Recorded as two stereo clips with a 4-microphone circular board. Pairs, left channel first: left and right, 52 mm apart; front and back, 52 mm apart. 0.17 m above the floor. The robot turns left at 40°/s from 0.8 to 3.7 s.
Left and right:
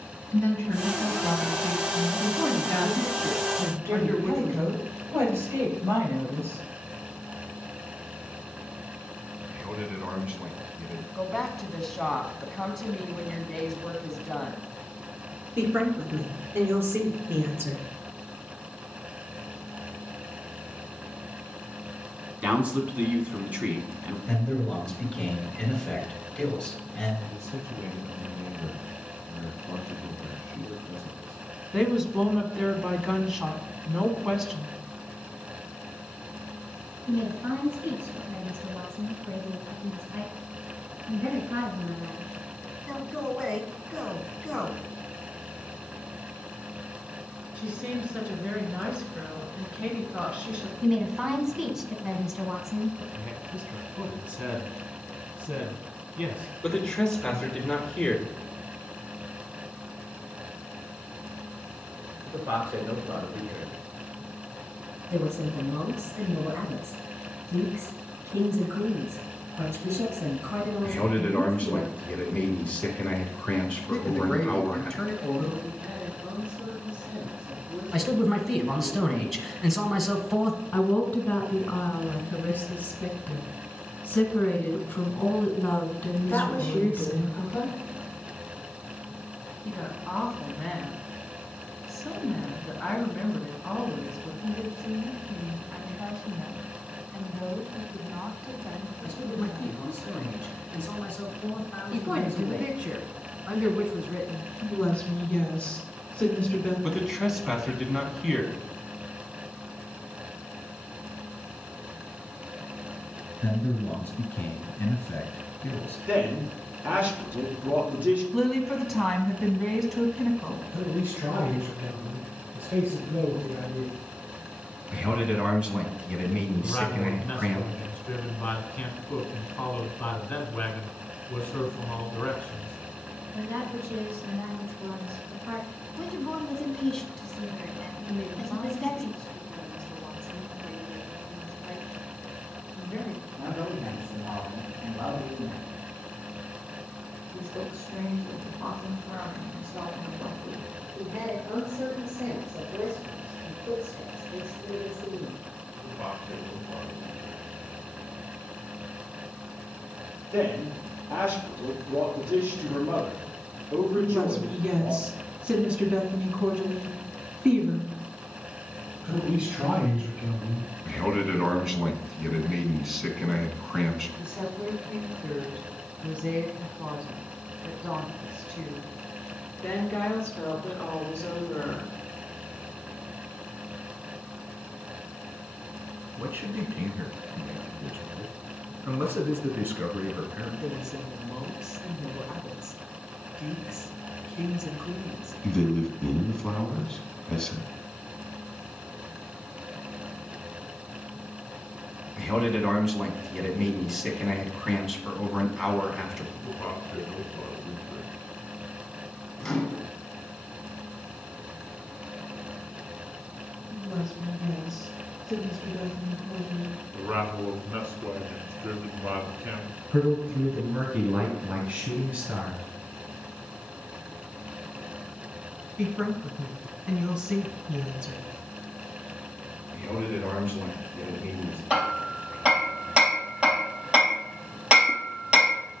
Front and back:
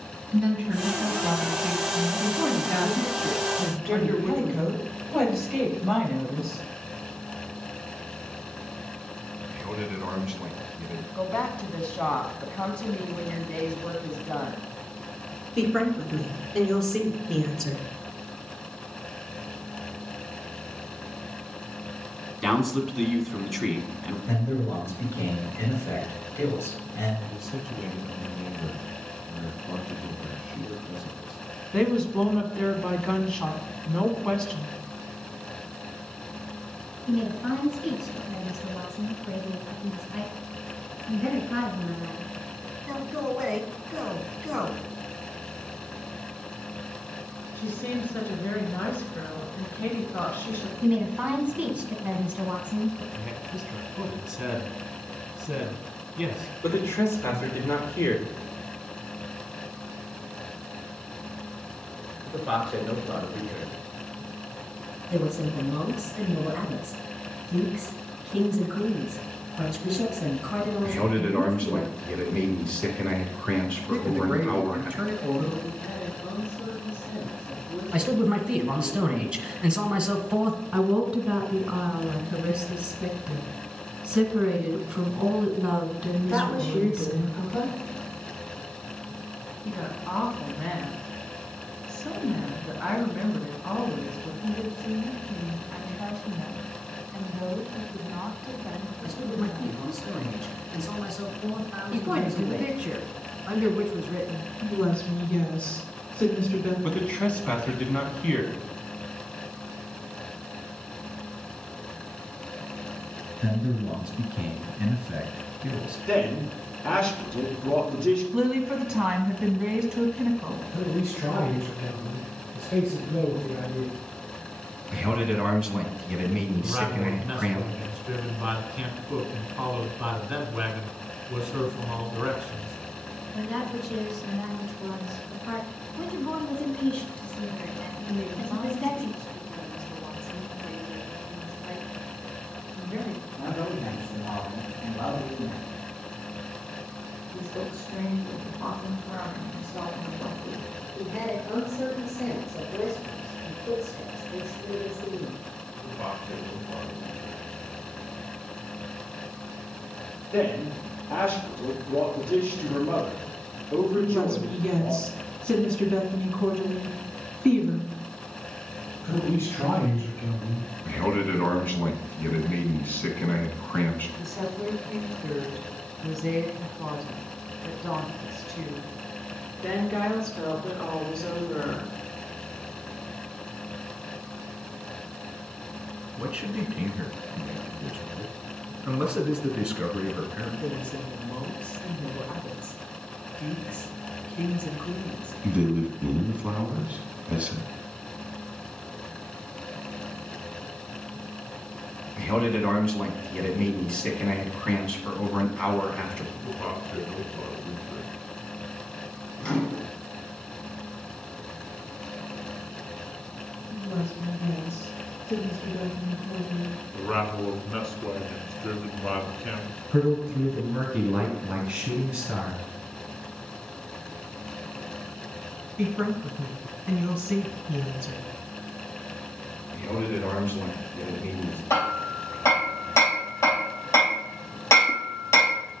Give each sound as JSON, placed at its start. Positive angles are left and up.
{"t": 0.3, "sound": "a woman speaking", "azimuth_deg": 120, "distance_m": 3.5}
{"t": 2.2, "sound": "a woman speaking", "azimuth_deg": 80, "distance_m": 1.1}
{"t": 3.6, "sound": "a woman speaking", "azimuth_deg": -85, "distance_m": 3.5}
{"t": 9.5, "sound": "a man speaking", "azimuth_deg": -120, "distance_m": 1.1}
{"t": 11.2, "sound": "a woman speaking", "azimuth_deg": 10, "distance_m": 1.1}
{"t": 15.6, "sound": "a woman speaking", "azimuth_deg": -80, "distance_m": 2.0}
{"t": 22.4, "sound": "a man speaking", "azimuth_deg": -90, "distance_m": 1.1}
{"t": 24.3, "sound": "a man speaking", "azimuth_deg": 10, "distance_m": 3.0}
{"t": 27.2, "sound": "a man speaking", "azimuth_deg": -100, "distance_m": 3.5}
{"t": 31.7, "sound": "a woman speaking", "azimuth_deg": -40, "distance_m": 1.1}
{"t": 37.1, "sound": "a woman speaking", "azimuth_deg": -95, "distance_m": 2.5}
{"t": 42.9, "sound": "a man speaking", "azimuth_deg": -125, "distance_m": 1.2}
{"t": 47.5, "sound": "a woman speaking", "azimuth_deg": -30, "distance_m": 2.5}
{"t": 50.8, "sound": "a woman speaking", "azimuth_deg": -160, "distance_m": 1.1}
{"t": 53.1, "sound": "a man speaking", "azimuth_deg": -120, "distance_m": 1.7}
{"t": 56.6, "sound": "a man speaking", "azimuth_deg": 15, "distance_m": 2.0}
{"t": 62.3, "sound": "a man speaking", "azimuth_deg": -85, "distance_m": 2.0}
{"t": 65.1, "sound": "a woman speaking", "azimuth_deg": -95, "distance_m": 3.5}
{"t": 70.8, "sound": "a man speaking", "azimuth_deg": 50, "distance_m": 1.6}
{"t": 73.9, "sound": "a man speaking", "azimuth_deg": 140, "distance_m": 1.1}
{"t": 75.6, "sound": "a woman speaking", "azimuth_deg": -45, "distance_m": 2.5}
{"t": 77.9, "sound": "a man speaking", "azimuth_deg": -165, "distance_m": 1.1}
{"t": 80.7, "sound": "a woman speaking", "azimuth_deg": 110, "distance_m": 1.6}
{"t": 86.3, "sound": "a woman speaking", "azimuth_deg": 65, "distance_m": 1.6}
{"t": 89.7, "sound": "a woman speaking", "azimuth_deg": -5, "distance_m": 1.5}
{"t": 94.4, "sound": "a woman speaking", "azimuth_deg": -105, "distance_m": 1.1}
{"t": 99.0, "sound": "a man speaking", "azimuth_deg": 90, "distance_m": 1.8}
{"t": 101.9, "sound": "a woman speaking", "azimuth_deg": -135, "distance_m": 1.4}
{"t": 104.6, "sound": "a woman speaking", "azimuth_deg": 45, "distance_m": 1.6}
{"t": 106.8, "sound": "a man speaking", "azimuth_deg": -15, "distance_m": 1.2}
{"t": 113.4, "sound": "a man speaking", "azimuth_deg": 115, "distance_m": 1.8}
{"t": 116.1, "sound": "a man speaking", "azimuth_deg": -65, "distance_m": 2.0}
{"t": 118.3, "sound": "a woman speaking", "azimuth_deg": -170, "distance_m": 1.4}
{"t": 120.7, "sound": "a man speaking", "azimuth_deg": -85, "distance_m": 3.5}
{"t": 124.9, "sound": "a man speaking", "azimuth_deg": -125, "distance_m": 1.4}
{"t": 126.6, "sound": "a man speaking", "azimuth_deg": 115, "distance_m": 1.4}
{"t": 133.3, "sound": "a woman speaking", "azimuth_deg": -90, "distance_m": 2.0}
{"t": 136.0, "sound": "a woman speaking", "azimuth_deg": 25, "distance_m": 1.3}
{"t": 138.1, "sound": "a woman speaking", "azimuth_deg": 55, "distance_m": 1.6}
{"t": 143.4, "sound": "a man speaking", "azimuth_deg": -45, "distance_m": 3.5}
{"t": 147.3, "sound": "a woman speaking", "azimuth_deg": -60, "distance_m": 3.5}
{"t": 150.9, "sound": "a woman speaking", "azimuth_deg": -85, "distance_m": 2.5}
{"t": 155.7, "sound": "a man speaking", "azimuth_deg": -40, "distance_m": 3.0}
{"t": 160.3, "sound": "a man speaking", "azimuth_deg": -60, "distance_m": 3.5}
{"t": 164.0, "sound": "a woman speaking", "azimuth_deg": -55, "distance_m": 1.3}
{"t": 169.0, "sound": "a man speaking", "azimuth_deg": -25, "distance_m": 3.5}
{"t": 170.8, "sound": "a man speaking", "azimuth_deg": -10, "distance_m": 1.4}
{"t": 174.2, "sound": "a woman speaking", "azimuth_deg": -90, "distance_m": 1.6}
{"t": 179.6, "sound": "a woman speaking", "azimuth_deg": 50, "distance_m": 1.7}
{"t": 186.2, "sound": "a man speaking", "azimuth_deg": -115, "distance_m": 1.5}
{"t": 190.6, "sound": "a woman speaking", "azimuth_deg": -30, "distance_m": 1.6}
{"t": 195.4, "sound": "a man speaking", "azimuth_deg": 155, "distance_m": 1.1}
{"t": 202.2, "sound": "a man speaking", "azimuth_deg": -25, "distance_m": 1.3}
{"t": 206.3, "sound": "a man speaking", "azimuth_deg": 70, "distance_m": 1.4}
{"t": 209.4, "sound": "a microwave", "azimuth_deg": 30, "distance_m": 1.4}
{"t": 213.7, "sound": "a woman speaking", "azimuth_deg": -10, "distance_m": 2.5}
{"t": 216.9, "sound": "a man speaking", "azimuth_deg": -75, "distance_m": 1.5}
{"t": 219.9, "sound": "a man speaking", "azimuth_deg": -120, "distance_m": 1.4}
{"t": 225.8, "sound": "a woman speaking", "azimuth_deg": -130, "distance_m": 1.2}
{"t": 229.7, "sound": "a man speaking", "azimuth_deg": -45, "distance_m": 3.5}
{"t": 231.7, "sound": "hammering", "azimuth_deg": -20, "distance_m": 3.0}